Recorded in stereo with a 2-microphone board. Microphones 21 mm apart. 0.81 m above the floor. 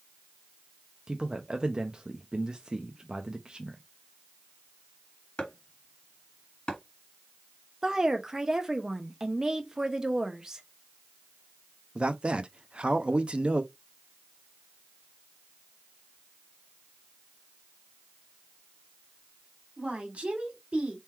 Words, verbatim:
People have evidently been deceived by the dictionary. Fire! Cried everyone, and made for the doors. Without that, how are we to know? Why, Jimmy B,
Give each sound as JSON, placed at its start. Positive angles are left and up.
{"t": 1.1, "sound": "a man speaking", "side_deg": -40, "distance_m": 0.6}
{"t": 5.4, "sound": "chopping", "side_deg": 55, "distance_m": 1.6}
{"t": 7.8, "sound": "a woman speaking", "side_deg": -30, "distance_m": 0.9}
{"t": 11.9, "sound": "a man speaking", "side_deg": -55, "distance_m": 0.6}
{"t": 19.8, "sound": "a woman speaking", "side_deg": -70, "distance_m": 2.0}